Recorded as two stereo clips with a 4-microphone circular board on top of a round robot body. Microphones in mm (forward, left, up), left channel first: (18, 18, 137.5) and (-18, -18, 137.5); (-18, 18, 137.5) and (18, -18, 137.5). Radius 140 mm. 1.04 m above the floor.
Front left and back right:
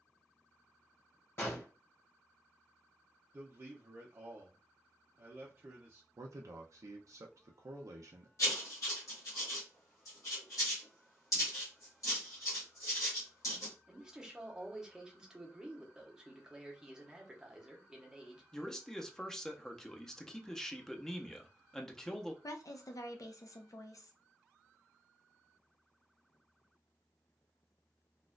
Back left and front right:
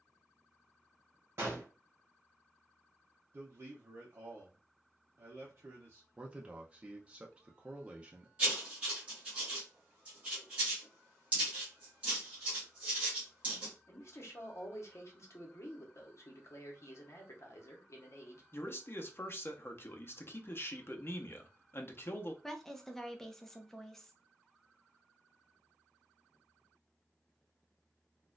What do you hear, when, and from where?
1.4 s a gunshot: straight ahead, 1.3 m
3.3 s a man speaking: 90° right, 0.6 m
6.2 s a man speaking: 115° right, 0.6 m
8.4 s writing: 25° left, 1.5 m
13.9 s a man speaking: 150° left, 1.3 m
18.5 s a man speaking: 125° left, 0.9 m
22.4 s a woman speaking: 50° left, 0.7 m